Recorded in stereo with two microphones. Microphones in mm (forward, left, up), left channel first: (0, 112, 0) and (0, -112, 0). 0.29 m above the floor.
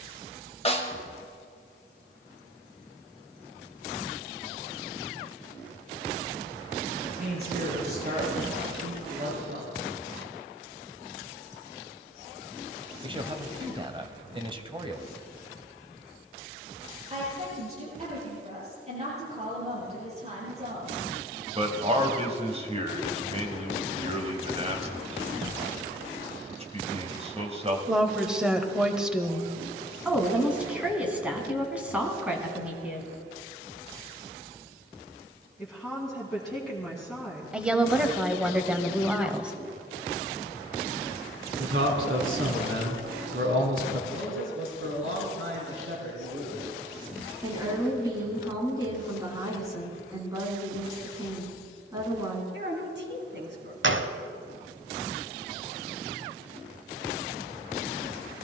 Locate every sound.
0.7 s a snare drum: 30° left (ahead or behind), 1.5 m
7.0 s a man speaking: 45° right (ahead or behind), 6.5 m
13.0 s a man speaking: 25° right (ahead or behind), 1.2 m
17.1 s a woman speaking: 30° right (ahead or behind), 6 m
21.6 s a man speaking: 30° right (ahead or behind), 2 m
27.9 s a woman speaking: 5° right (ahead or behind), 1.3 m
30.1 s a woman speaking: 5° right (ahead or behind), 2.5 m
35.6 s a woman speaking: centre (ahead or behind), 2 m
37.5 s a woman speaking: 5° right (ahead or behind), 1.2 m
41.6 s a man speaking: 65° right (ahead or behind), 3 m
44.1 s a man speaking: 65° right (ahead or behind), 3.5 m
47.4 s a woman speaking: 15° right (ahead or behind), 3.5 m
52.5 s a woman speaking: 55° right (ahead or behind), 3 m
53.8 s a gunshot: 60° right (ahead or behind), 0.8 m